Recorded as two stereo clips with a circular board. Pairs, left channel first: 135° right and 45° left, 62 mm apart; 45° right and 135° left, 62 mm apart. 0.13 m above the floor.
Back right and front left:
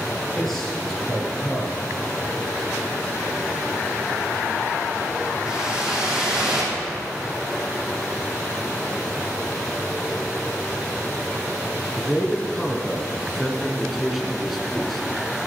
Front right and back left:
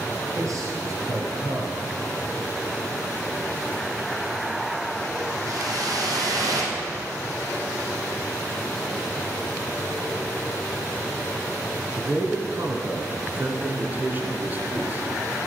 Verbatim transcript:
Today, the contract sent an invitation to this piece.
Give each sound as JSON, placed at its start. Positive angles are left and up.
{"t": 0.3, "sound": "a man speaking", "azimuth_deg": 140, "distance_m": 2.5}
{"t": 5.5, "sound": "a whoosh", "azimuth_deg": 120, "distance_m": 3.0}
{"t": 12.0, "sound": "a man speaking", "azimuth_deg": 135, "distance_m": 1.5}